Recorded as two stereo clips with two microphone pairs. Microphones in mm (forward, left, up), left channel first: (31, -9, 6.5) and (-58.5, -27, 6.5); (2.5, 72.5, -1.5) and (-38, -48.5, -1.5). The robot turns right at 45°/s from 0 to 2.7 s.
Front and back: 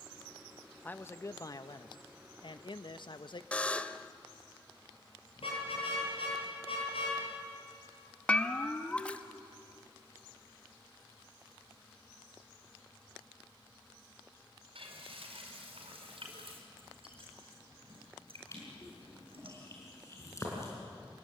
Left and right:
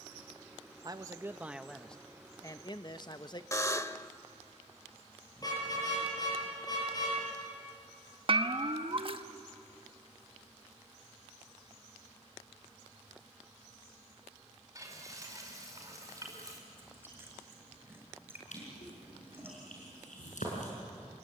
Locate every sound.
0.8 s a man speaking: 60° right, 0.8 m; by 3.4 s 25° left, 0.8 m
3.5 s a buzzer: 75° left, 0.7 m
5.4 s a car horn: 15° left, 9.5 m
8.3 s a bell: 65° right, 1.0 m
14.8 s frying: 175° right, 5.5 m
16.7 s chewing: 175° left, 6 m
18.5 s crushing: 70° left, 6 m